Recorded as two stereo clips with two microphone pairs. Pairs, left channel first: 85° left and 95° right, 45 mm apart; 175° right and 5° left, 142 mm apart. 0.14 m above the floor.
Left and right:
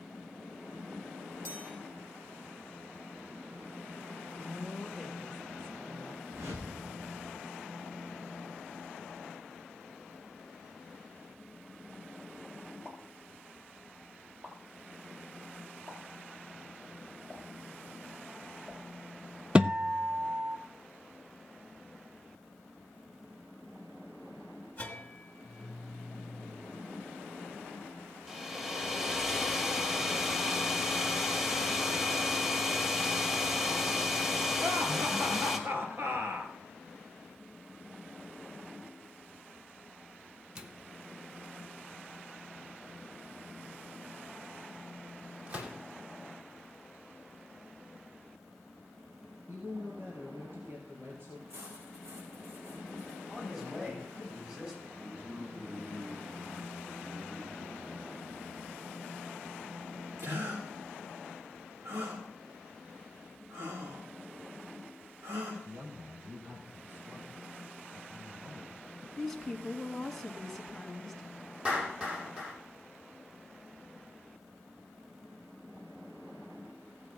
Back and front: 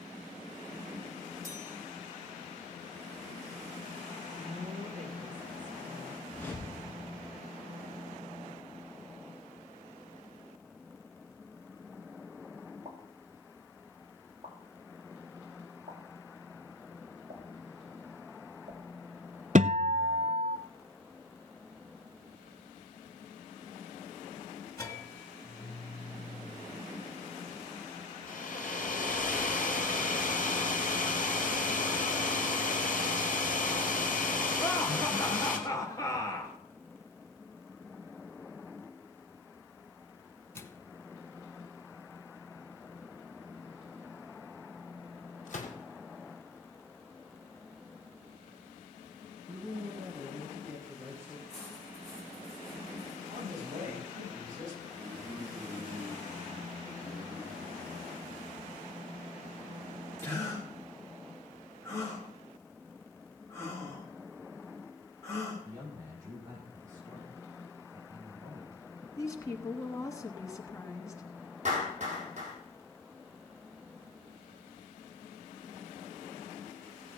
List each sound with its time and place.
1.4 s a chime: 105° right, 6 m
4.3 s a woman speaking: 20° right, 3 m
6.3 s a whoosh: 100° right, 2.5 m
12.8 s a pop: 30° right, 4 m
19.6 s a guitar: 20° right, 0.6 m
24.8 s a bell: 130° left, 2.0 m
28.3 s a hair dryer: straight behind, 1.9 m
34.6 s laughter: 115° right, 2.5 m
40.5 s a microwave: 130° right, 0.9 m
45.5 s a gunshot: 150° right, 2 m
49.5 s a woman speaking: 65° right, 2.5 m
51.5 s cutlery clinking: 90° right, 5.5 m
53.3 s a man speaking: 20° right, 8.5 m
55.0 s a man speaking: 65° right, 7.5 m
60.2 s a gasp: 105° right, 5.5 m
65.6 s a man speaking: 60° right, 6 m
69.2 s a woman speaking: 160° left, 1.3 m
71.7 s a clap: 30° right, 4.5 m